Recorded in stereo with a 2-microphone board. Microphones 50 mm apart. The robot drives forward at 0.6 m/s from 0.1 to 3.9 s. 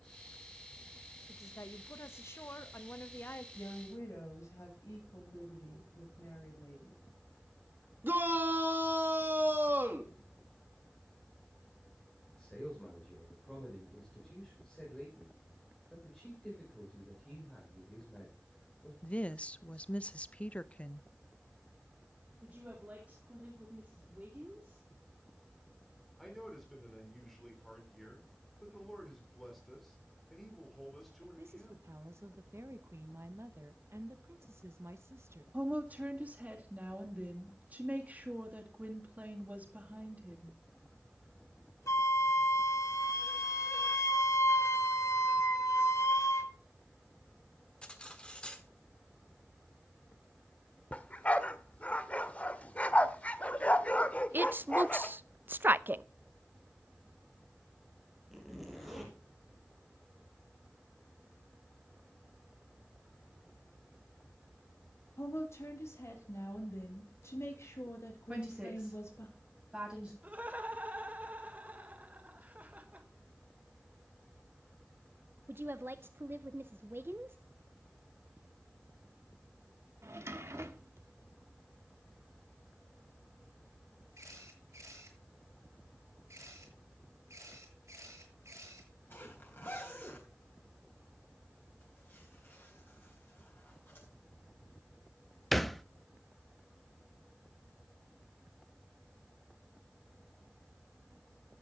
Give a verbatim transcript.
It is that you put us ashore on one of the islands. Young widows have equal liberty with married ladies. Goal! Sales manager of a prominent institution said lately that the chief difficulty that he had with his men was... This was Missus Peterkin. Would you have liked to live with Missus Wiggins? I know it has been an unusually hard year, but the Lord has blessed us, and he will hold us to it again. This is the palace of the Fairy Queen, my mother, and the princesses, my sisters. Homo turned his head now and then to make sure that Gwynplaine was behind him. It looks striking. Homo turned his head now and then to make sure that Gwynplaine was behind. Baddened. Would you have liked to live with Missus Wiggins?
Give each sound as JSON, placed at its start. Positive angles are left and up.
{"t": 1.3, "sound": "a woman speaking", "side_deg": 70, "distance_m": 1.1}
{"t": 3.5, "sound": "a woman speaking", "side_deg": 70, "distance_m": 6.0}
{"t": 8.0, "sound": "a shout", "side_deg": -40, "distance_m": 2.0}
{"t": 12.3, "sound": "a man speaking", "side_deg": 5, "distance_m": 5.0}
{"t": 19.0, "sound": "a woman speaking", "side_deg": 25, "distance_m": 0.6}
{"t": 22.4, "sound": "a woman speaking", "side_deg": -30, "distance_m": 2.5}
{"t": 26.2, "sound": "a man speaking", "side_deg": 5, "distance_m": 3.5}
{"t": 31.4, "sound": "a woman speaking", "side_deg": -55, "distance_m": 1.1}
{"t": 35.5, "sound": "a woman speaking", "side_deg": -30, "distance_m": 2.0}
{"t": 41.9, "sound": "a flute", "side_deg": 75, "distance_m": 1.3}
{"t": 47.8, "sound": "cutlery clinking", "side_deg": 20, "distance_m": 1.5}
{"t": 50.9, "sound": "a dog barking", "side_deg": 25, "distance_m": 0.8}
{"t": 54.3, "sound": "a woman speaking", "side_deg": -40, "distance_m": 0.5}
{"t": 58.3, "sound": "a zipper", "side_deg": 0, "distance_m": 4.0}
{"t": 65.2, "sound": "a woman speaking", "side_deg": 65, "distance_m": 2.0}
{"t": 68.3, "sound": "a woman speaking", "side_deg": -20, "distance_m": 8.0}
{"t": 70.2, "sound": "laughter", "side_deg": -30, "distance_m": 1.7}
{"t": 75.5, "sound": "a woman speaking", "side_deg": -45, "distance_m": 0.6}
{"t": 80.0, "sound": "a drawer", "side_deg": -65, "distance_m": 1.2}
{"t": 84.2, "sound": "a camera shutter", "side_deg": -70, "distance_m": 7.0}
{"t": 89.1, "sound": "a zipper", "side_deg": 45, "distance_m": 4.0}
{"t": 95.5, "sound": "a thud", "side_deg": 0, "distance_m": 0.5}